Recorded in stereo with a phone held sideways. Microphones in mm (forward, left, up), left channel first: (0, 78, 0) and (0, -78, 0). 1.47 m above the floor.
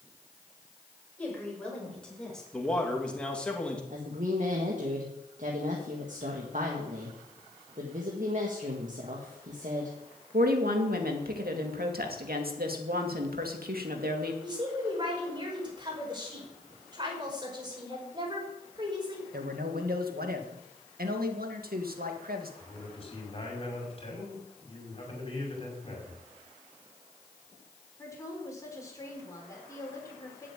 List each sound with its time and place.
1.2 s a woman speaking: 10° left (ahead or behind), 7 m; by 2.4 s 5° left (ahead or behind), 5.5 m
2.5 s a man speaking: 5° left (ahead or behind), 2 m
3.9 s a woman speaking: 55° right (ahead or behind), 2 m
10.3 s a woman speaking: 80° right, 2 m
14.4 s a woman speaking: 30° right (ahead or behind), 5.5 m
19.3 s a man speaking: 80° right, 1.9 m
22.6 s a man speaking: 35° left (ahead or behind), 5.5 m
28.0 s a woman speaking: 20° left (ahead or behind), 5 m